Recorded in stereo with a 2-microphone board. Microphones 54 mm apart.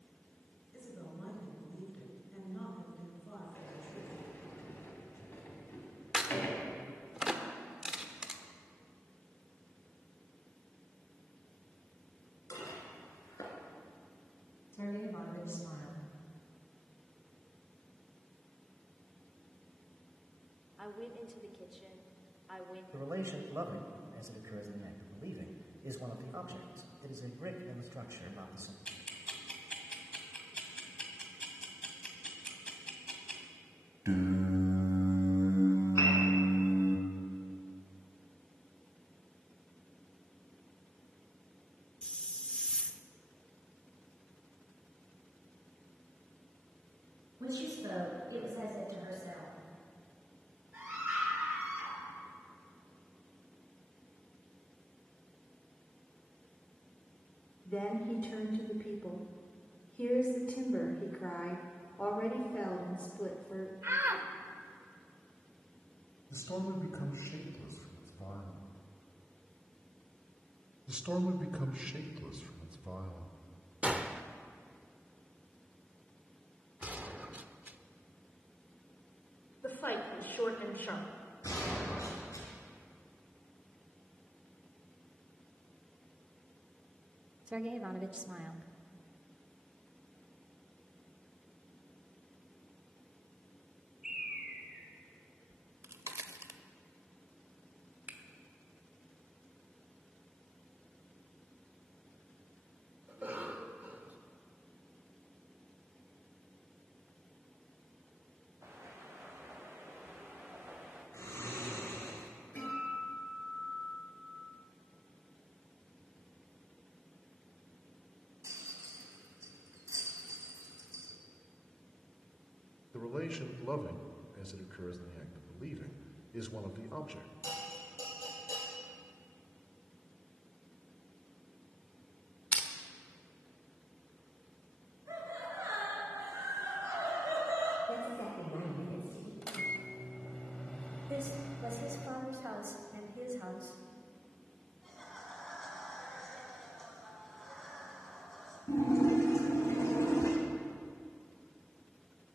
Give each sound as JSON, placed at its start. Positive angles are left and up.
{"t": 0.7, "sound": "a woman speaking", "side_deg": 20, "distance_m": 6.0}
{"t": 3.5, "sound": "a sliding door", "side_deg": 40, "distance_m": 3.0}
{"t": 6.1, "sound": "a crack", "side_deg": -10, "distance_m": 1.2}
{"t": 12.5, "sound": "dishes clattering", "side_deg": 85, "distance_m": 3.5}
{"t": 14.7, "sound": "a woman speaking", "side_deg": 45, "distance_m": 3.0}
{"t": 20.8, "sound": "a woman speaking", "side_deg": -5, "distance_m": 1.0}
{"t": 22.9, "sound": "a man speaking", "side_deg": -60, "distance_m": 1.7}
{"t": 28.9, "sound": "ticking", "side_deg": 20, "distance_m": 2.0}
{"t": 34.0, "sound": "singing", "side_deg": -65, "distance_m": 1.8}
{"t": 36.0, "sound": "a piano", "side_deg": 70, "distance_m": 4.0}
{"t": 42.0, "sound": "a hiss", "side_deg": 20, "distance_m": 0.6}
{"t": 47.4, "sound": "a woman speaking", "side_deg": -80, "distance_m": 5.0}
{"t": 50.7, "sound": "a scream", "side_deg": -45, "distance_m": 7.0}
{"t": 57.6, "sound": "a woman speaking", "side_deg": 25, "distance_m": 1.3}
{"t": 63.8, "sound": "a shout", "side_deg": -45, "distance_m": 1.0}
{"t": 66.3, "sound": "a man speaking", "side_deg": 60, "distance_m": 2.0}
{"t": 70.9, "sound": "a man speaking", "side_deg": -20, "distance_m": 1.3}
{"t": 73.8, "sound": "a gunshot", "side_deg": -25, "distance_m": 0.8}
{"t": 76.8, "sound": "a gunshot", "side_deg": -25, "distance_m": 0.6}
{"t": 79.6, "sound": "a woman speaking", "side_deg": 35, "distance_m": 1.8}
{"t": 81.4, "sound": "a gunshot", "side_deg": 80, "distance_m": 5.0}
{"t": 87.5, "sound": "a woman speaking", "side_deg": -20, "distance_m": 0.7}
{"t": 94.0, "sound": "a bird", "side_deg": -10, "distance_m": 3.5}
{"t": 95.5, "sound": "a crack", "side_deg": -50, "distance_m": 0.8}
{"t": 98.1, "sound": "a finger snap", "side_deg": -30, "distance_m": 1.1}
{"t": 103.1, "sound": "a cough", "side_deg": -30, "distance_m": 1.5}
{"t": 108.6, "sound": "footsteps", "side_deg": -55, "distance_m": 4.5}
{"t": 111.1, "sound": "snoring", "side_deg": 50, "distance_m": 2.5}
{"t": 112.5, "sound": "a guitar", "side_deg": 45, "distance_m": 6.5}
{"t": 118.4, "sound": "a rattle", "side_deg": -65, "distance_m": 2.5}
{"t": 122.9, "sound": "a man speaking", "side_deg": 10, "distance_m": 1.2}
{"t": 127.4, "sound": "a bell", "side_deg": 60, "distance_m": 7.0}
{"t": 132.5, "sound": "crushing", "side_deg": 25, "distance_m": 1.1}
{"t": 135.1, "sound": "laughter", "side_deg": -70, "distance_m": 5.5}
{"t": 137.9, "sound": "a woman speaking", "side_deg": 55, "distance_m": 2.0}
{"t": 139.4, "sound": "a microwave", "side_deg": 20, "distance_m": 1.3}
{"t": 141.1, "sound": "a woman speaking", "side_deg": -40, "distance_m": 2.5}
{"t": 144.8, "sound": "laughter", "side_deg": 10, "distance_m": 4.0}
{"t": 148.7, "sound": "a splash", "side_deg": 60, "distance_m": 2.5}